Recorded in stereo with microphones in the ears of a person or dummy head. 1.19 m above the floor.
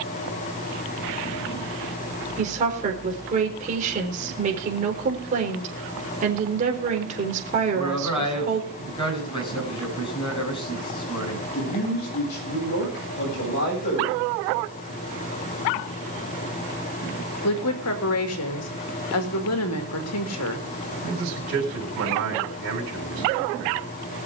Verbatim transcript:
He suffered with great patience, making no complaint, and endeavoring to inspire Moreover, us with I have hope. regarded myself as your prisoner ever since this morning. The news reached New York on July third. Liquid preparations, as the liniment or tincture. The suggestion to my mind of hemorrhage.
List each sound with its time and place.
2.4 s a woman speaking: 35° right (ahead or behind), 4 m
7.7 s a man speaking: 25° left (ahead or behind), 7 m
11.5 s a man speaking: 45° left (ahead or behind), 7 m
17.4 s a woman speaking: 80° left, 2.5 m
21.0 s a man speaking: 70° right (ahead or behind), 5 m